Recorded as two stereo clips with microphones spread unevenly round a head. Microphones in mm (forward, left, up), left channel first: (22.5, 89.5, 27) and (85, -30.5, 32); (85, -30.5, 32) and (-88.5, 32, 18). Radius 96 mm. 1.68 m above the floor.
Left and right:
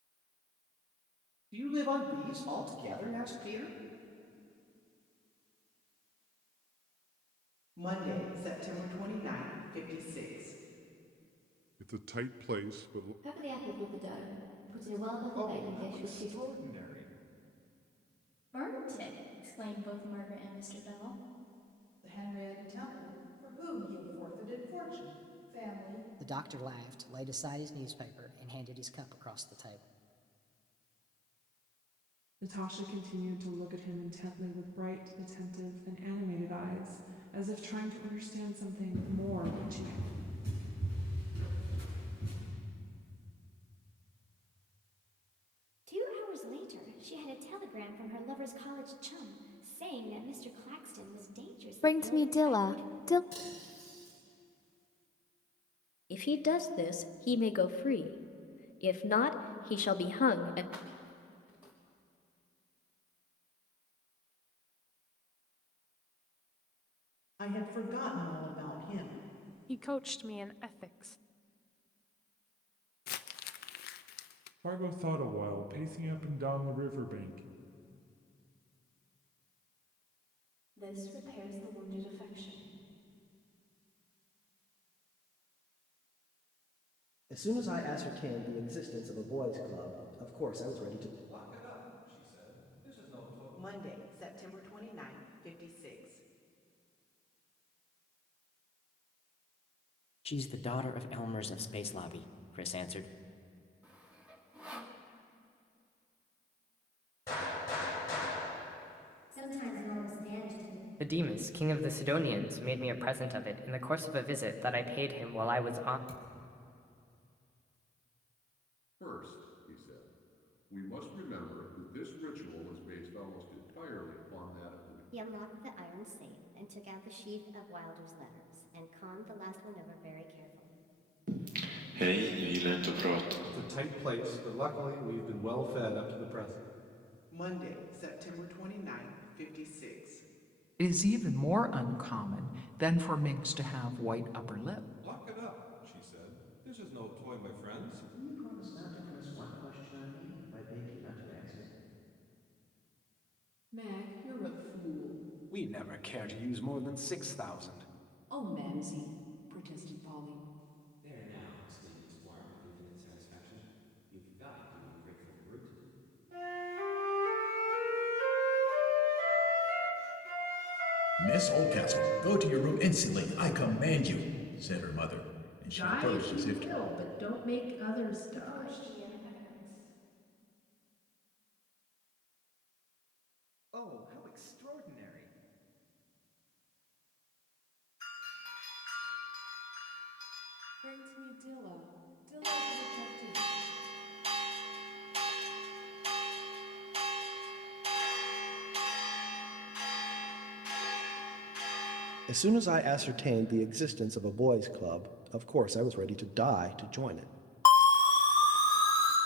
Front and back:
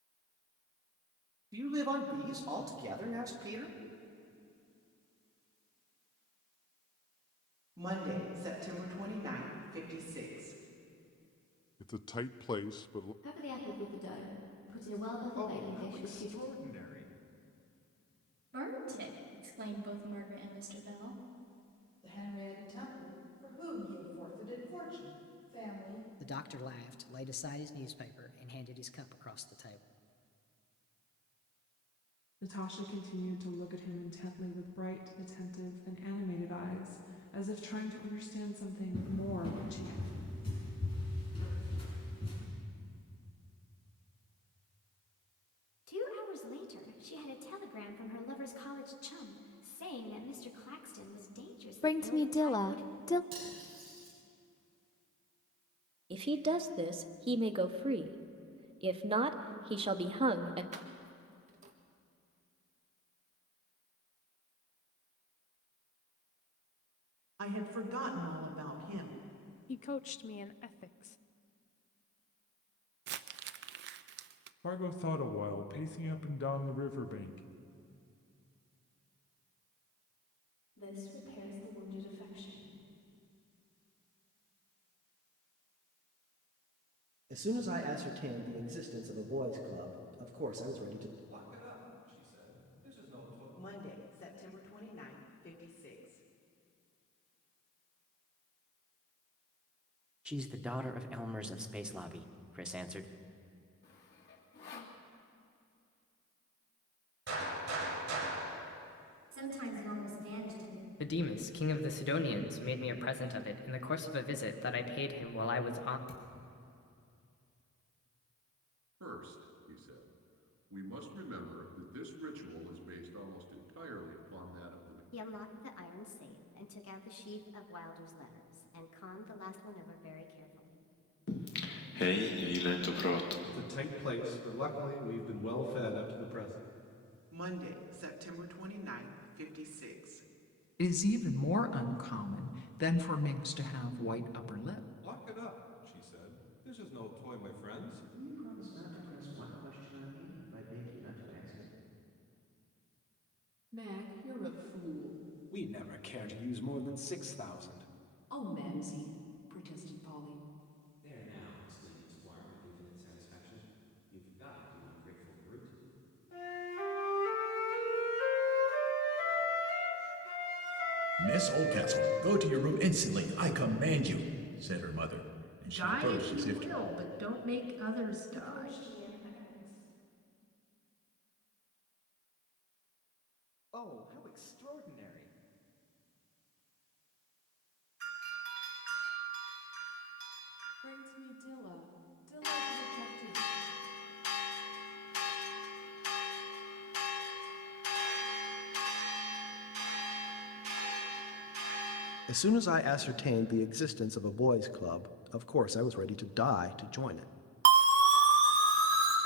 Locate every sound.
1.5 s a man speaking: 125° right, 3 m
7.8 s a woman speaking: 130° right, 3.5 m
11.8 s a man speaking: 90° right, 0.5 m
13.2 s a woman speaking: 25° right, 2.5 m
15.4 s a man speaking: 15° right, 3 m
18.5 s a woman speaking: 160° right, 4 m
22.0 s a woman speaking: 85° right, 9 m
26.2 s a man speaking: 10° right, 0.9 m
32.4 s a woman speaking: 50° right, 1.4 m
38.9 s a cupboard door: 85° right, 8 m
45.9 s a woman speaking: 30° right, 2.5 m
51.8 s a woman speaking: 50° left, 0.6 m
53.3 s cutlery clinking: 140° right, 10 m
56.1 s a woman speaking: 95° left, 1.0 m
60.7 s keys jangling: 145° right, 1.7 m
67.4 s a woman speaking: 165° left, 2.5 m
69.7 s a woman speaking: 30° left, 0.6 m
73.1 s crumpling: 125° left, 0.7 m
74.6 s a man speaking: 55° right, 1.1 m
80.8 s a woman speaking: straight ahead, 6 m
87.3 s a man speaking: 145° right, 1.7 m
91.3 s a man speaking: 145° right, 8.5 m
93.6 s a woman speaking: 30° left, 2 m
100.2 s a man speaking: 75° left, 1.2 m
103.8 s sawing: 20° left, 3 m
107.3 s a gunshot: 165° right, 8.5 m
109.3 s a woman speaking: straight behind, 6 m
111.0 s a man speaking: 10° left, 1.5 m
116.1 s a thud: 15° right, 4 m
119.0 s a man speaking: 165° left, 3.5 m
125.1 s a woman speaking: 30° right, 2.5 m
131.3 s singing: 50° right, 1.9 m
133.4 s a man speaking: 10° left, 2 m
137.3 s a woman speaking: 175° left, 2.5 m
140.8 s a woman speaking: 20° left, 1.4 m
145.0 s a man speaking: 60° right, 3 m
148.1 s a man speaking: 155° right, 4 m
153.7 s a woman speaking: 130° right, 3 m
155.5 s a man speaking: 35° left, 1.8 m
158.3 s a woman speaking: 35° right, 4.5 m
161.0 s a man speaking: 55° right, 5 m
166.3 s a flute: 55° right, 3.5 m
171.2 s a man speaking: 130° left, 1.5 m
175.7 s a woman speaking: 160° left, 2.5 m
178.3 s a woman speaking: 35° right, 6 m
183.7 s a man speaking: 85° right, 1.8 m
188.0 s a doorbell: 170° right, 5 m
190.8 s a woman speaking: 45° right, 2.5 m
192.4 s a bell: 15° right, 1.1 m
197.9 s a bell: 145° right, 9.5 m
202.3 s a man speaking: 30° right, 0.7 m
207.7 s a siren: 165° right, 3 m; by 209.2 s 175° right, 5 m